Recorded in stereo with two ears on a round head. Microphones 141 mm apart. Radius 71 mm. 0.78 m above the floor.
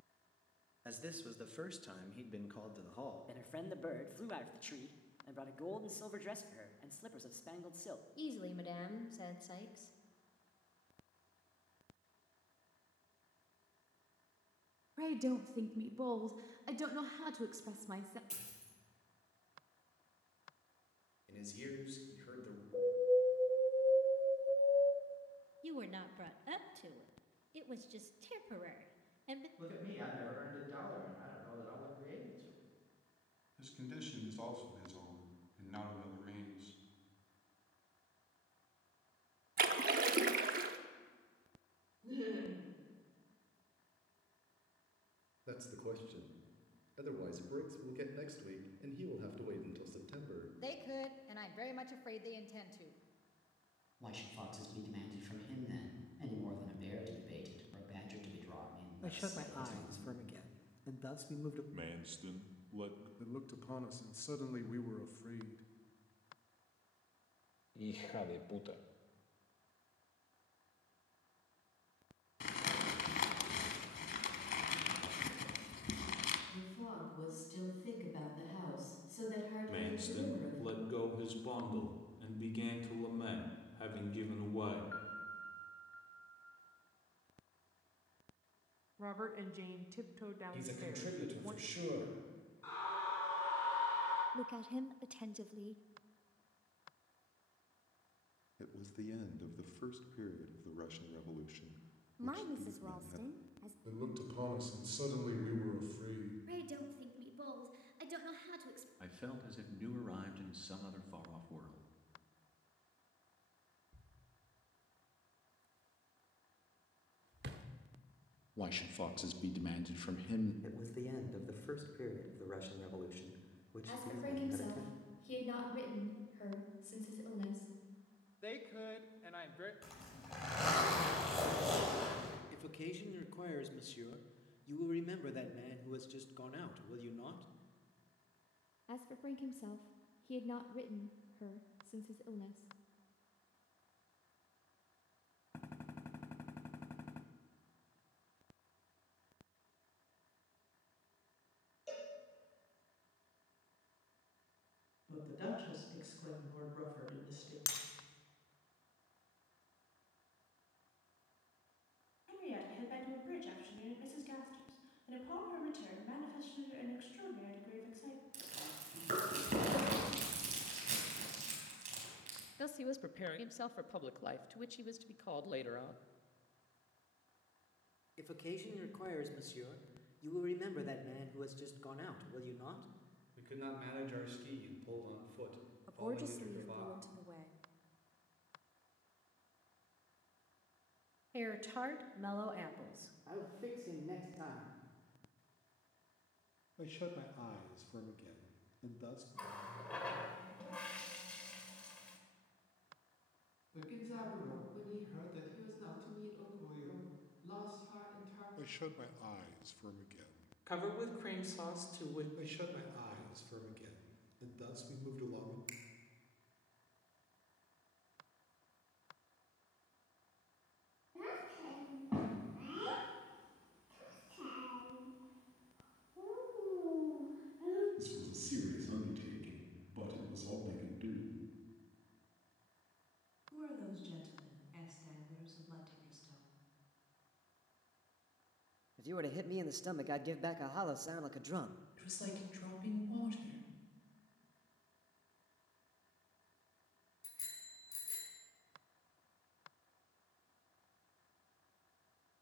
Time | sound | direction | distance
0.8 | a man speaking | 15° right (ahead or behind) | 1.2 m
3.3 | a man speaking | 10° left (ahead or behind) | 1.2 m
8.2 | a woman speaking | 30° left (ahead or behind) | 1.3 m
15.0 | a woman speaking | 20° right (ahead or behind) | 0.7 m
18.3 | a dropped coin | 5° right (ahead or behind) | 8.5 m
21.3 | a man speaking | 75° left (ahead or behind) | 3 m
22.7 | an alarm | 5° left (ahead or behind) | 7.5 m
25.6 | a woman speaking | 45° right (ahead or behind) | 0.7 m
29.6 | a man speaking | 10° right (ahead or behind) | 8 m
33.6 | a man speaking | 5° right (ahead or behind) | 3.5 m
39.6 | a splash | 65° right (ahead or behind) | 1.0 m
42.0 | laughter | 30° right (ahead or behind) | 3 m
45.5 | a man speaking | 60° right (ahead or behind) | 2 m
50.6 | a woman speaking | 25° left (ahead or behind) | 1.0 m
54.0 | a man speaking | centre (ahead or behind) | 5 m
59.0 | a man speaking | 15° left (ahead or behind) | 0.9 m
61.7 | a man speaking | 35° right (ahead or behind) | 1.0 m
63.2 | a man speaking | 15° left (ahead or behind) | 1.0 m
67.8 | a man speaking | 35° left (ahead or behind) | 0.6 m
72.4 | crumpling | 60° left (ahead or behind) | 1.3 m
76.5 | a woman speaking | 50° left (ahead or behind) | 5.5 m
79.7 | a man speaking | 35° left (ahead or behind) | 2.5 m
84.9 | a piano | 15° left (ahead or behind) | 3 m
89.0 | a woman speaking | 20° right (ahead or behind) | 1.0 m
90.5 | a man speaking | 50° right (ahead or behind) | 3 m
92.6 | a scream | 15° left (ahead or behind) | 7.5 m
94.3 | a woman speaking | 10° right (ahead or behind) | 0.6 m
98.6 | a man speaking | 55° left (ahead or behind) | 1.2 m
102.2 | a woman speaking | 20° right (ahead or behind) | 0.8 m
103.8 | a man speaking | 35° right (ahead or behind) | 2.5 m
106.5 | a woman speaking | 65° right (ahead or behind) | 1.6 m
109.0 | a man speaking | 10° right (ahead or behind) | 1.4 m
113.9 | a thud | 80° right | 1.1 m
118.6 | a man speaking | 35° left (ahead or behind) | 1.2 m
120.6 | a man speaking | 15° left (ahead or behind) | 2.0 m
123.9 | a woman speaking | 55° left (ahead or behind) | 4.5 m
128.4 | a woman speaking | 15° left (ahead or behind) | 1.2 m
129.8 | a zipper | centre (ahead or behind) | 7 m
132.5 | a man speaking | 45° left (ahead or behind) | 1.3 m
138.9 | a woman speaking | 40° left (ahead or behind) | 0.7 m
145.5 | a gunshot | 15° left (ahead or behind) | 0.7 m
151.9 | a cowbell | centre (ahead or behind) | 6.5 m
155.1 | a woman speaking | 70° left (ahead or behind) | 7 m
157.7 | breaking glass | 25° left (ahead or behind) | 2.5 m
162.3 | a woman speaking | 55° left (ahead or behind) | 5 m
168.3 | chewing | 50° right (ahead or behind) | 4.5 m
172.6 | a woman speaking | 50° left (ahead or behind) | 0.6 m
178.2 | a man speaking | 20° left (ahead or behind) | 1.4 m
183.4 | a man speaking | 55° right (ahead or behind) | 2.5 m
185.9 | a woman speaking | 20° right (ahead or behind) | 1.0 m
191.3 | a woman speaking | 15° right (ahead or behind) | 1.2 m
193.3 | a man speaking | 25° right (ahead or behind) | 1.9 m
196.8 | a man speaking | 55° left (ahead or behind) | 0.9 m
199.3 | a running tap | 10° left (ahead or behind) | 2 m
203.7 | a woman speaking | 45° left (ahead or behind) | 7 m
208.6 | a man speaking | 60° left (ahead or behind) | 0.9 m
210.7 | a woman speaking | 20° left (ahead or behind) | 2 m
212.4 | a man speaking | 65° right (ahead or behind) | 2.5 m
215.7 | a finger snap | 30° right (ahead or behind) | 1.6 m
221.2 | a child speaking | 10° right (ahead or behind) | 3.5 m
228.0 | a man speaking | 45° right (ahead or behind) | 5.5 m
233.5 | a woman speaking | 5° right (ahead or behind) | 6 m
239.0 | a man speaking | 25° right (ahead or behind) | 0.6 m
242.0 | a woman speaking | 70° left (ahead or behind) | 4 m
247.2 | a bicycle bell | 25° left (ahead or behind) | 5 m